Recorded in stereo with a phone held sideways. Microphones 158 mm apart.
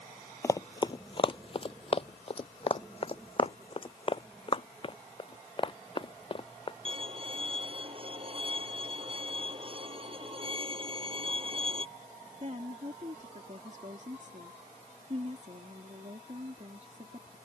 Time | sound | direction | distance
0.4 | running footsteps | 20° left (ahead or behind) | ?
6.8 | a violin | 35° right (ahead or behind) | ?
12.4 | a woman speaking | 50° right (ahead or behind) | ?